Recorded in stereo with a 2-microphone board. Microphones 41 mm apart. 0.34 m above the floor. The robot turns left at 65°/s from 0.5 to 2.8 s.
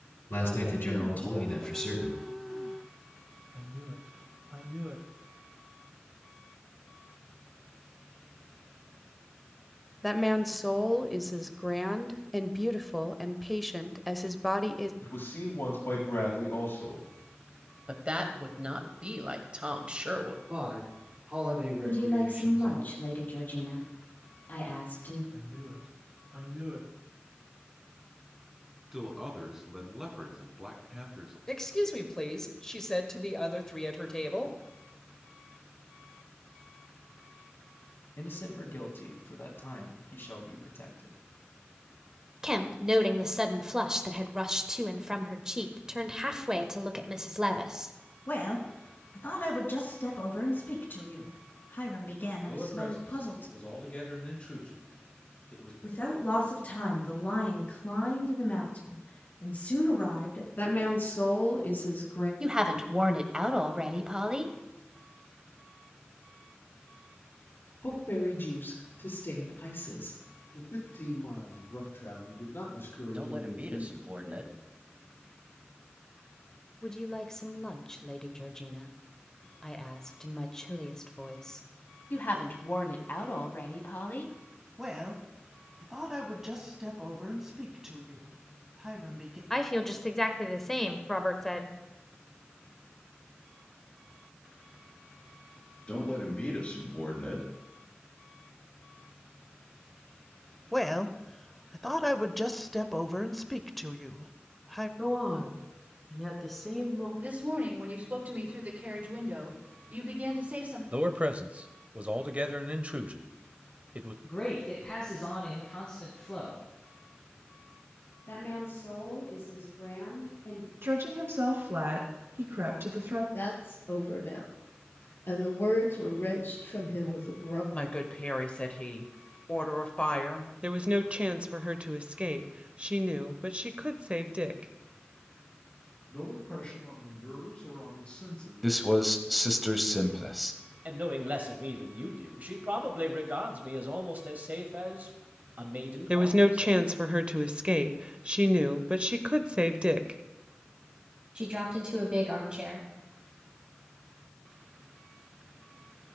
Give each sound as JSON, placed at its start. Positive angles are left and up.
{"t": 0.3, "sound": "a man speaking", "azimuth_deg": 90, "distance_m": 6.0}
{"t": 3.5, "sound": "a man speaking", "side_deg": -30, "distance_m": 1.4}
{"t": 10.0, "sound": "a woman speaking", "side_deg": 0, "distance_m": 1.0}
{"t": 15.0, "sound": "a man speaking", "side_deg": 70, "distance_m": 7.5}
{"t": 17.9, "sound": "a woman speaking", "side_deg": -25, "distance_m": 1.9}
{"t": 20.5, "sound": "a man speaking", "side_deg": -25, "distance_m": 7.0}
{"t": 21.8, "sound": "a woman speaking", "side_deg": 45, "distance_m": 8.5}
{"t": 25.3, "sound": "a man speaking", "side_deg": -20, "distance_m": 5.5}
{"t": 28.9, "sound": "a man speaking", "side_deg": -10, "distance_m": 3.0}
{"t": 31.5, "sound": "a woman speaking", "side_deg": 15, "distance_m": 1.6}
{"t": 38.2, "sound": "a man speaking", "side_deg": 65, "distance_m": 3.0}
{"t": 42.4, "sound": "a woman speaking", "side_deg": -15, "distance_m": 1.2}
{"t": 48.3, "sound": "a woman speaking", "side_deg": 55, "distance_m": 4.0}
{"t": 52.5, "sound": "a man speaking", "side_deg": 30, "distance_m": 4.0}
{"t": 55.8, "sound": "a woman speaking", "side_deg": 40, "distance_m": 5.0}
{"t": 60.6, "sound": "a woman speaking", "side_deg": 50, "distance_m": 4.0}
{"t": 62.4, "sound": "a woman speaking", "side_deg": -20, "distance_m": 1.5}
{"t": 67.8, "sound": "a woman speaking", "side_deg": 65, "distance_m": 6.5}
{"t": 70.5, "sound": "a man speaking", "side_deg": 75, "distance_m": 6.0}
{"t": 73.1, "sound": "a man speaking", "side_deg": -40, "distance_m": 2.0}
{"t": 76.8, "sound": "a woman speaking", "side_deg": 15, "distance_m": 1.1}
{"t": 82.1, "sound": "a woman speaking", "side_deg": 55, "distance_m": 2.5}
{"t": 84.8, "sound": "a woman speaking", "side_deg": -10, "distance_m": 1.9}
{"t": 89.5, "sound": "a woman speaking", "side_deg": 10, "distance_m": 1.2}
{"t": 95.9, "sound": "a man speaking", "side_deg": 30, "distance_m": 5.5}
{"t": 100.7, "sound": "a woman speaking", "side_deg": 0, "distance_m": 0.9}
{"t": 105.0, "sound": "a woman speaking", "side_deg": 0, "distance_m": 3.5}
{"t": 107.2, "sound": "a woman speaking", "side_deg": -40, "distance_m": 7.5}
{"t": 110.9, "sound": "a man speaking", "side_deg": -35, "distance_m": 1.1}
{"t": 114.2, "sound": "a man speaking", "side_deg": 25, "distance_m": 3.0}
{"t": 118.3, "sound": "a woman speaking", "side_deg": 80, "distance_m": 6.5}
{"t": 120.8, "sound": "a woman speaking", "side_deg": -75, "distance_m": 4.0}
{"t": 123.3, "sound": "a woman speaking", "side_deg": 75, "distance_m": 5.5}
{"t": 127.7, "sound": "a woman speaking", "side_deg": 30, "distance_m": 1.6}
{"t": 130.6, "sound": "a woman speaking", "side_deg": -30, "distance_m": 1.0}
{"t": 136.1, "sound": "a man speaking", "side_deg": 25, "distance_m": 5.0}
{"t": 138.6, "sound": "a man speaking", "side_deg": 0, "distance_m": 1.4}
{"t": 140.8, "sound": "a man speaking", "side_deg": -40, "distance_m": 1.8}
{"t": 146.1, "sound": "a woman speaking", "side_deg": -30, "distance_m": 1.0}
{"t": 151.3, "sound": "a woman speaking", "side_deg": -25, "distance_m": 1.8}